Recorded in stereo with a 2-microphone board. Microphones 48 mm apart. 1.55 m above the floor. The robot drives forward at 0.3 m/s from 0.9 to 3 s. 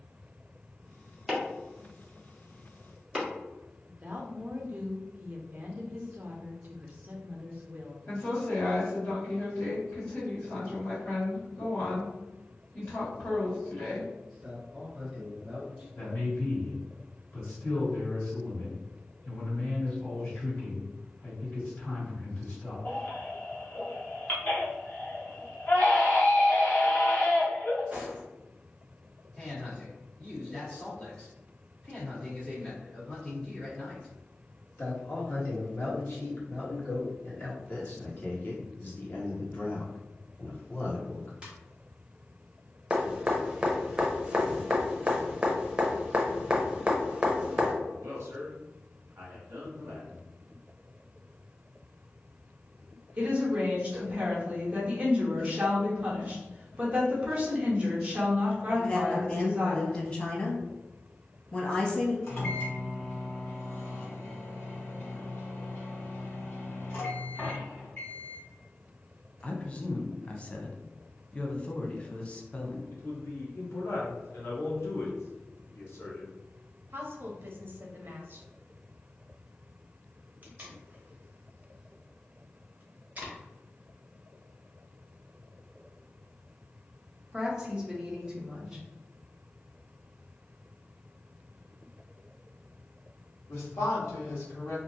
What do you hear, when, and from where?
1.3 s chopping: centre (ahead or behind), 1.1 m
3.9 s a woman speaking: 40° right (ahead or behind), 0.6 m
8.1 s a woman speaking: 45° left (ahead or behind), 1.6 m
14.3 s a man speaking: 5° left (ahead or behind), 1.1 m
15.9 s a man speaking: 50° left (ahead or behind), 1.8 m
22.9 s a baby crying: 40° left (ahead or behind), 0.8 m
27.9 s cutlery clinking: 30° right (ahead or behind), 0.8 m
29.4 s a man speaking: 25° left (ahead or behind), 1.4 m
34.8 s a man speaking: 55° left (ahead or behind), 1.3 m
37.7 s a man speaking: 45° left (ahead or behind), 0.9 m
41.4 s a ringtone: 15° right (ahead or behind), 1.5 m
42.9 s dripping: 20° right (ahead or behind), 0.6 m
48.0 s a man speaking: 65° right (ahead or behind), 1.0 m
53.2 s a woman speaking: 30° right (ahead or behind), 0.9 m
58.8 s a woman speaking: 40° left (ahead or behind), 0.6 m
62.3 s a microwave: 55° left (ahead or behind), 1.0 m
67.4 s a dropped coin: 35° left (ahead or behind), 1.9 m
69.4 s a man speaking: 25° left (ahead or behind), 0.5 m
72.9 s a man speaking: 65° left (ahead or behind), 0.6 m
76.9 s a woman speaking: 50° right (ahead or behind), 0.5 m
80.4 s tape being pulled: 35° right (ahead or behind), 0.9 m
87.3 s a woman speaking: 15° right (ahead or behind), 0.8 m
93.5 s a woman speaking: 65° left (ahead or behind), 1.1 m